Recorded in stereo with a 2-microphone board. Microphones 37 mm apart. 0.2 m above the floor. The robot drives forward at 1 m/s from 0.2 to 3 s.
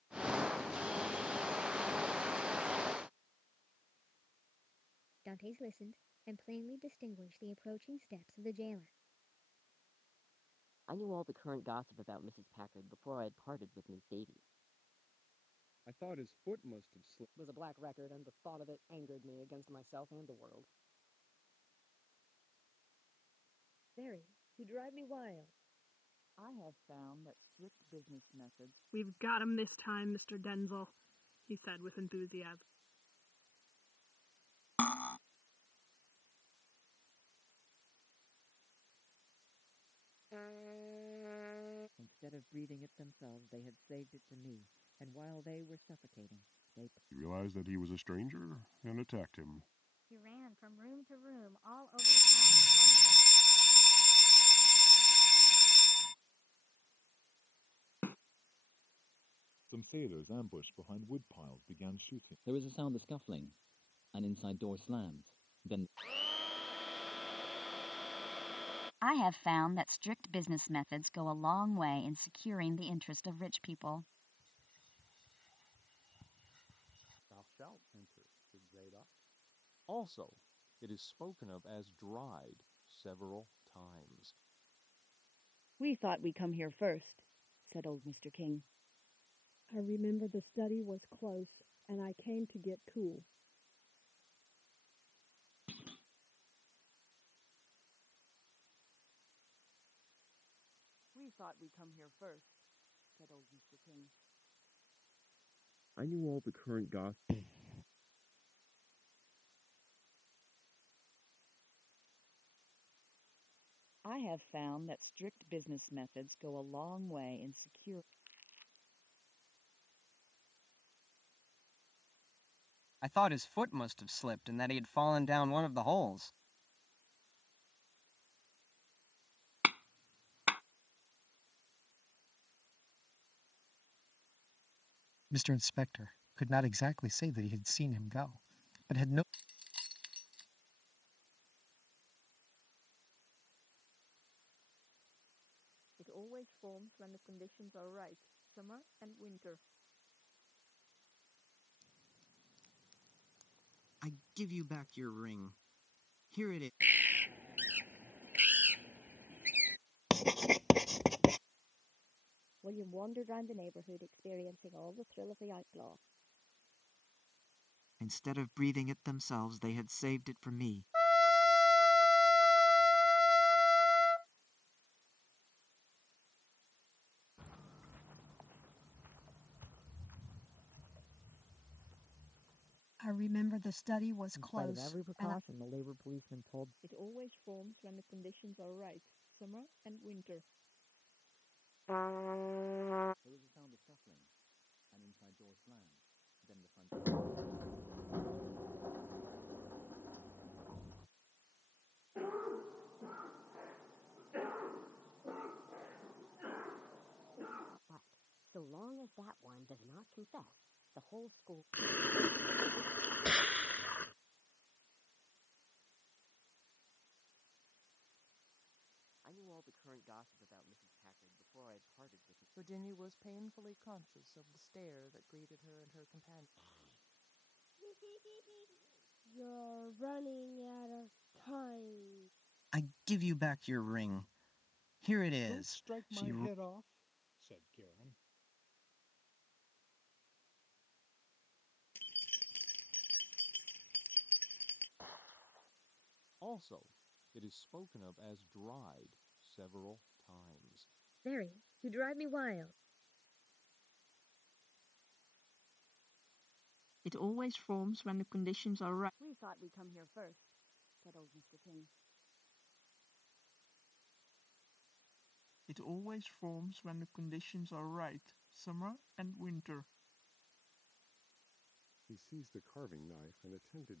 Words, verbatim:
Dantes listened and plainly distinguished the approaching steps of the jailer. I knew all the current gossip about Missus Packard before I had parted with Miss Davies. I thought his foot must have slipped. It was a black record, and the thought of it angered me against myself and the world. Very. You drive me wild. I have found that strict business methods... We've got him this time, Mister Denzel, he said with enthusiasm. Instead of breathing it themselves, they had saved it to me, and while they were suffocating, they... He realized that he was a stranger and attacked him. He ran from room to room all over the town. Some sailors ambushed behind wood piles began shooting. There was a sound of scuffling. An inside door slammed. Then... I have found that strict business methods go a long way in securing the interest of rich people. Thou shalt enter, said Zadok. Also, it is spoken of as dried several times. We thought we'd come here first, said old Mister King. I remember the study was close, and I came to get cool. We thought we'd come here first, said old Mister King. I knew all the current gossip. I have found that strict business methods go a long way in secure... I thought his foot must have slipped and that he had fallen down one of the holes. Mister Inspector could not exactly say that he had seen him go, but had no... It always forms when the conditions are right, summer and winter. I give you back your ring. Here it is. William wandered round the neighbourhood, experiencing all the thrill of the outlaw. Instead of breathing it themselves, they had saved it for me. I remember the study was In close. In spite of every precaution, the labor policeman told... It always forms when the conditions are right, summer and winter. There was a sound of scuffling. An inside door slammed. Then the front door. But so long as that one does not confess, the whole school... I knew all the current gossip about Missus Packard before I had parted with her. Virginia was painfully conscious of the stare that greeted her and her companion. You're running out of time. I give you back your ring. Here it is. Don't strike my she head off, said Karen. Also, it is spoken of as dried several times. Very. You drive me wild. It always forms when the conditions are right. We thought we'd come here first, said old Mister King. It always forms when the conditions are right, summer and winter. He seized a carving knife and attempted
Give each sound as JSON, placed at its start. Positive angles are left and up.
{"t": 5.2, "sound": "a woman speaking", "side_deg": -15}
{"t": 10.9, "sound": "a man speaking", "side_deg": -65}
{"t": 15.9, "sound": "a man speaking", "side_deg": -20}
{"t": 17.4, "sound": "a man speaking", "side_deg": -80}
{"t": 24.0, "sound": "a woman speaking", "side_deg": -30}
{"t": 26.4, "sound": "a woman speaking", "side_deg": -55}
{"t": 28.9, "sound": "a woman speaking", "side_deg": 55}
{"t": 34.8, "sound": "cutlery clinking", "side_deg": 45}
{"t": 40.3, "sound": "a trumpet", "side_deg": 25}
{"t": 42.0, "sound": "a man speaking", "side_deg": 40}
{"t": 47.1, "sound": "a man speaking", "side_deg": 0}
{"t": 50.1, "sound": "a woman speaking", "side_deg": -50}
{"t": 52.0, "sound": "a fire alarm", "side_deg": -15}
{"t": 58.0, "sound": "a snare drum", "side_deg": 55}
{"t": 59.7, "sound": "a man speaking", "side_deg": 65}
{"t": 62.5, "sound": "a man speaking", "side_deg": -30}
{"t": 66.0, "sound": "a blender", "side_deg": 15}
{"t": 69.0, "sound": "a woman speaking", "side_deg": -30}
{"t": 74.4, "sound": "whispering", "side_deg": 25}
{"t": 77.3, "sound": "a man speaking", "side_deg": -70}
{"t": 79.9, "sound": "a man speaking", "side_deg": -10}
{"t": 85.8, "sound": "a woman speaking", "side_deg": -45}
{"t": 89.7, "sound": "a woman speaking", "side_deg": 70}
{"t": 95.7, "sound": "a clunk", "side_deg": -35}
{"t": 101.2, "sound": "a woman speaking", "side_deg": -45}
{"t": 106.0, "sound": "a man speaking", "side_deg": -65}
{"t": 107.3, "sound": "an explosion", "side_deg": -25}
{"t": 114.0, "sound": "a woman speaking", "side_deg": -45}
{"t": 118.1, "sound": "crumpling", "side_deg": -45}
{"t": 123.0, "sound": "a man speaking", "side_deg": -15}
{"t": 129.6, "sound": "a clap", "side_deg": -40}
{"t": 135.3, "sound": "a man speaking", "side_deg": -20}
{"t": 139.3, "sound": "keys jangling", "side_deg": -25}
{"t": 146.0, "sound": "a woman speaking", "side_deg": -55}
{"t": 151.8, "sound": "dripping", "side_deg": -25}
{"t": 154.0, "sound": "a man speaking", "side_deg": -20}
{"t": 156.8, "sound": "a bird", "side_deg": -45}
{"t": 160.1, "sound": "writing", "side_deg": -20}
{"t": 162.6, "sound": "a woman speaking", "side_deg": -70}
{"t": 168.0, "sound": "a man speaking", "side_deg": -15}
{"t": 170.9, "sound": "a trumpet", "side_deg": -10}
{"t": 177.4, "sound": "footsteps", "side_deg": -35}
{"t": 183.0, "sound": "a woman speaking", "side_deg": -5}
{"t": 184.3, "sound": "a man speaking", "side_deg": -85}
{"t": 186.8, "sound": "a woman speaking", "side_deg": -50}
{"t": 191.9, "sound": "a trumpet", "side_deg": 55}
{"t": 193.2, "sound": "a man speaking", "side_deg": -60}
{"t": 196.9, "sound": "a sliding door", "side_deg": -75}
{"t": 202.2, "sound": "a cough", "side_deg": -55}
{"t": 207.9, "sound": "a woman speaking", "side_deg": -40}
{"t": 211.7, "sound": "a splash", "side_deg": 55}
{"t": 213.2, "sound": "a gunshot", "side_deg": -25}
{"t": 219.2, "sound": "a man speaking", "side_deg": -55}
{"t": 222.6, "sound": "a woman speaking", "side_deg": 0}
{"t": 226.6, "sound": "a child speaking", "side_deg": 25}
{"t": 232.7, "sound": "a man speaking", "side_deg": 5}
{"t": 235.5, "sound": "a man speaking", "side_deg": 15}
{"t": 241.9, "sound": "keys jangling", "side_deg": 65}
{"t": 245.0, "sound": "a gunshot", "side_deg": -50}
{"t": 246.4, "sound": "a man speaking", "side_deg": 10}
{"t": 251.2, "sound": "a woman speaking", "side_deg": -25}
{"t": 257.1, "sound": "a woman speaking", "side_deg": -25}
{"t": 259.2, "sound": "a woman speaking", "side_deg": -75}
{"t": 265.7, "sound": "a woman speaking", "side_deg": 10}
{"t": 272.1, "sound": "a man speaking", "side_deg": 20}